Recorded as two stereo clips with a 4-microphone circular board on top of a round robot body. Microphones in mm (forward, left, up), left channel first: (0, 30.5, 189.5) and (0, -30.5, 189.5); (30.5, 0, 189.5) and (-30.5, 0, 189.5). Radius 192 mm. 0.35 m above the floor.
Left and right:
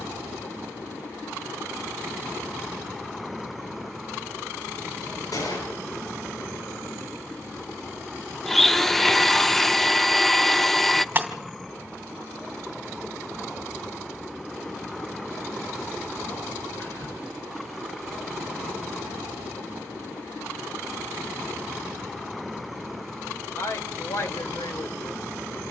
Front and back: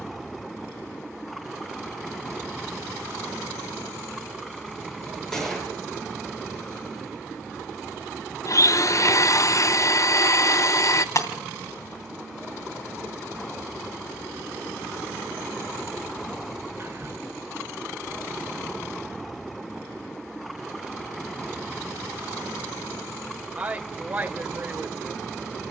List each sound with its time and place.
5.3 s a gunshot: 80° left, 7 m
8.4 s a blender: 5° left, 0.7 m
11.2 s breaking glass: 30° right, 1.9 m
16.8 s whispering: 120° left, 4.5 m
23.6 s a woman speaking: 115° left, 2.5 m